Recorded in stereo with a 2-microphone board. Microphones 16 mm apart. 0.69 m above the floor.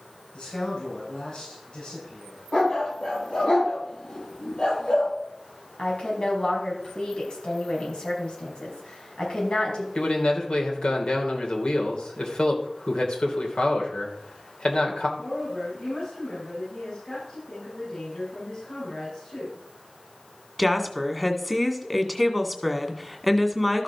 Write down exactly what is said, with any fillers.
The scoundrel at last disappeared. I could no longer plead extenuating circumstances. I could not do... He would inevitably have gone down under the wheels if Philip, who had swiftly followed her, had not caught... Moreover, you must remember that he has got to think of the danger from his comrades, too. Jasper had seized a table spread, and as Michael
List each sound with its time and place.
0.3 s a man speaking: 50° left (ahead or behind), 5.5 m
2.5 s a dog barking: 50° left (ahead or behind), 6 m
5.8 s a woman speaking: 50° left (ahead or behind), 4.5 m
9.9 s a man speaking: 70° left (ahead or behind), 3 m
15.2 s a woman speaking: 40° left (ahead or behind), 6 m
20.6 s a woman speaking: 5° left (ahead or behind), 1.8 m